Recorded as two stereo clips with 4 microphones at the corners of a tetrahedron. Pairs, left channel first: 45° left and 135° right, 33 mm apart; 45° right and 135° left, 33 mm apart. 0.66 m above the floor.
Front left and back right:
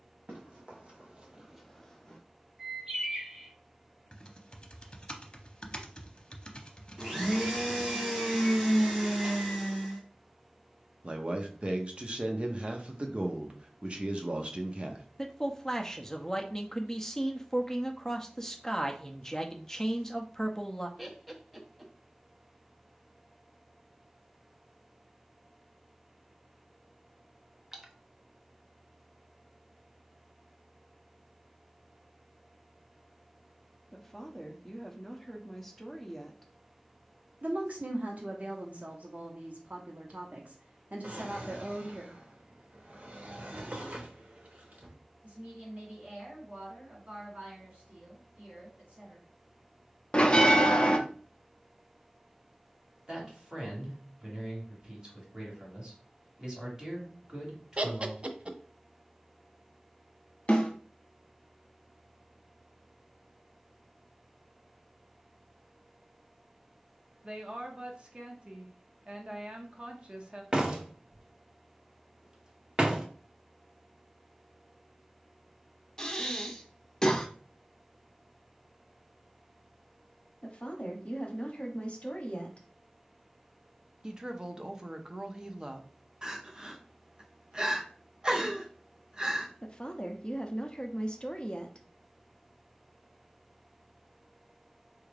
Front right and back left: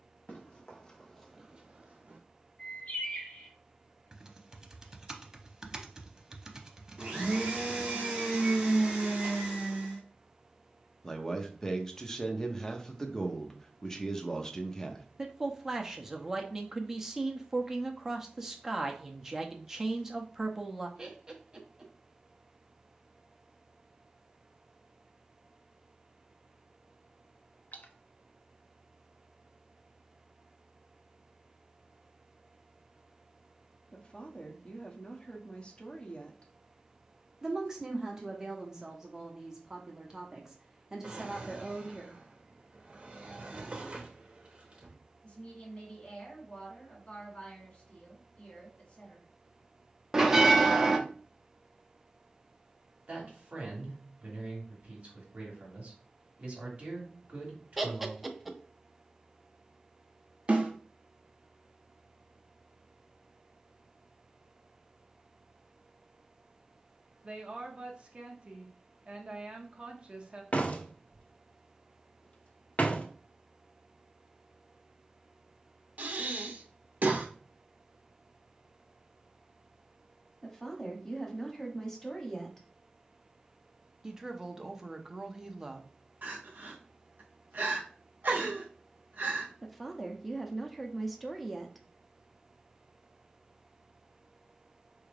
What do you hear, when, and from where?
0.3 s running footsteps: 95° right, 1.9 m; by 2.2 s 105° left, 1.4 m
2.6 s a bird: 75° right, 1.3 m
4.1 s typing on a keyboard: 80° left, 0.6 m
7.0 s a blender: 165° left, 1.6 m
11.0 s a man speaking: 110° right, 0.7 m
15.2 s a man speaking: 90° left, 0.6 m
21.0 s laughter: 135° left, 0.7 m
27.7 s a splash: 60° right, 0.6 m
33.9 s a woman speaking: 40° right, 0.7 m
37.4 s a woman speaking: 155° right, 1.0 m
41.0 s a drawer: 175° right, 0.8 m
45.2 s a woman speaking: 95° right, 2 m
50.1 s a bell: 75° left, 0.6 m
53.1 s a man speaking: 155° left, 1.9 m
57.8 s laughter: 140° right, 0.5 m
60.5 s a snare drum: 90° left, 1.1 m
67.2 s a woman speaking: 175° left, 0.9 m
70.5 s a door slam: 80° right, 0.6 m
76.0 s breathing: 110° left, 0.7 m
80.4 s a woman speaking: 30° left, 1.0 m
84.0 s a woman speaking: 175° right, 0.5 m
86.2 s crying: 160° left, 0.8 m
89.6 s a woman speaking: 50° left, 0.5 m